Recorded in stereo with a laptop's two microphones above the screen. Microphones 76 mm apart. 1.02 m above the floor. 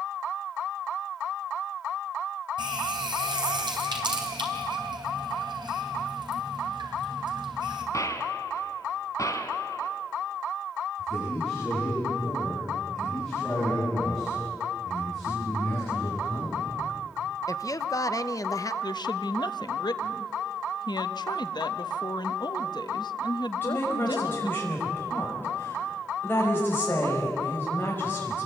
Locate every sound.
2.6 s a running tap: 80° right, 3.5 m
7.9 s a gunshot: 45° left (ahead or behind), 1.5 m
11.0 s a man speaking: 5° left (ahead or behind), 9.5 m
17.5 s a woman speaking: 50° left (ahead or behind), 0.9 m
18.8 s a woman speaking: 70° left (ahead or behind), 1.2 m
23.6 s a woman speaking: 30° left (ahead or behind), 5 m